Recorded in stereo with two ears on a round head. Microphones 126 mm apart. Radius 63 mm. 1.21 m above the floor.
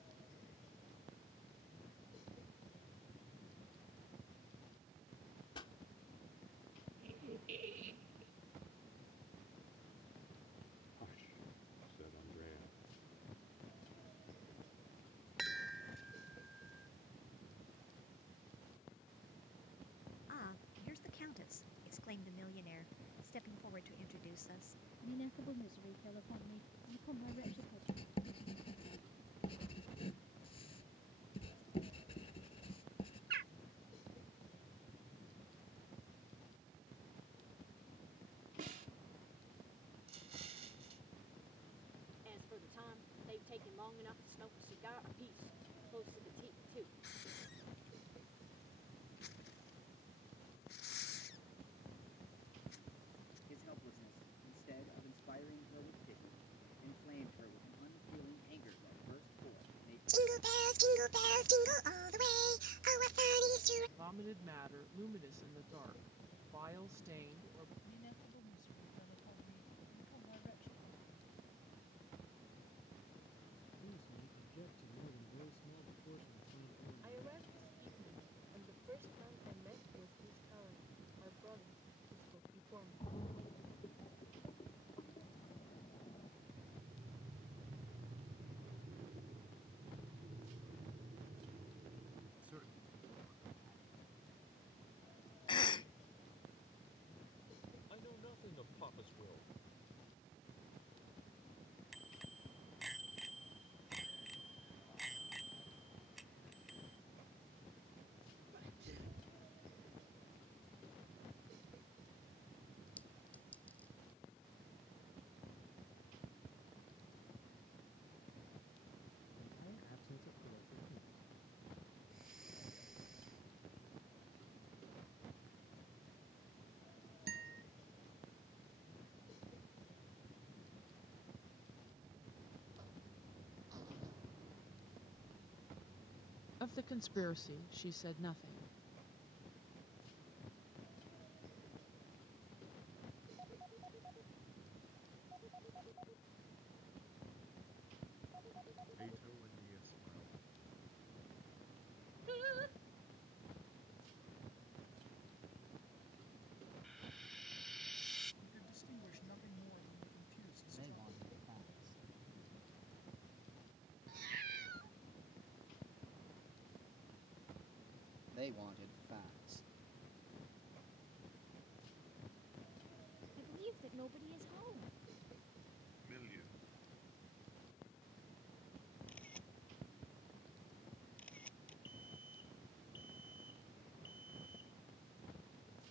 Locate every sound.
5.5 s a pop: 35° left (ahead or behind)
7.0 s a squeak: 55° right (ahead or behind)
11.0 s a man speaking: 50° left (ahead or behind)
15.4 s a chime: centre (ahead or behind)
20.3 s a woman speaking: 65° left (ahead or behind)
25.0 s a woman speaking: 60° left (ahead or behind)
27.3 s writing: 40° left (ahead or behind)
33.3 s a bird: 75° right (ahead or behind)
38.6 s a snare drum: 55° right (ahead or behind)
40.1 s an explosion: 45° right (ahead or behind)
42.2 s a woman speaking: 10° right (ahead or behind)
47.0 s a hiss: 80° left
53.5 s a man speaking: 65° left (ahead or behind)
60.1 s singing: 65° right (ahead or behind)
64.0 s a woman speaking: 20° right (ahead or behind)
67.8 s a woman speaking: 60° left (ahead or behind)
73.8 s a man speaking: 45° left (ahead or behind)
77.0 s a woman speaking: 15° right (ahead or behind)
83.0 s a splash: 35° left (ahead or behind)
86.4 s breathing: 45° right (ahead or behind)
92.4 s a man speaking: 10° right (ahead or behind)
95.5 s a cough: 35° left (ahead or behind)
97.9 s a man speaking: 40° left (ahead or behind)
101.9 s a bicycle bell: centre (ahead or behind)
108.5 s a sneeze: 80° right
113.0 s a clink: 10° left (ahead or behind)
119.4 s a man speaking: 70° left (ahead or behind)
122.1 s breathing: 5° right (ahead or behind)
127.3 s a guitar: 80° right
131.8 s a buzzer: 25° right (ahead or behind)
136.6 s a woman speaking: 30° left (ahead or behind)
143.4 s a phone ringing: 15° right (ahead or behind)
149.0 s a man speaking: 15° right (ahead or behind)
152.3 s singing: 55° right (ahead or behind)
156.8 s frying: centre (ahead or behind)
158.4 s a woman speaking: 80° left
160.7 s a man speaking: 35° right (ahead or behind)
164.1 s a cat meowing: 65° right (ahead or behind)
168.3 s a man speaking: 40° right (ahead or behind)
173.4 s a woman speaking: 40° right (ahead or behind)
176.0 s a man speaking: 15° right (ahead or behind)
179.1 s a camera shutter: 10° left (ahead or behind)
181.8 s a fire alarm: 35° left (ahead or behind)